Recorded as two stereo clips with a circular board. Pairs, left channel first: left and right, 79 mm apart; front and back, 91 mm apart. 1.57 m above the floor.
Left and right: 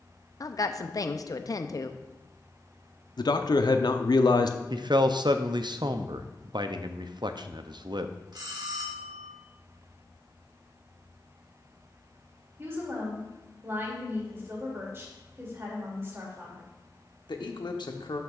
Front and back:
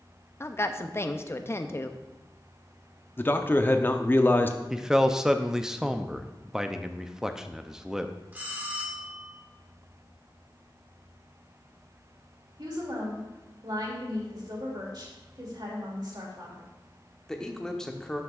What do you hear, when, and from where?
0.4 s a woman speaking: 60° left, 0.5 m
3.2 s a man speaking: 65° left, 0.6 m
4.7 s a man speaking: 95° right, 0.5 m
8.3 s a bell: 110° right, 1.6 m
12.6 s a woman speaking: 145° right, 2.5 m
17.3 s a man speaking: 85° left, 0.9 m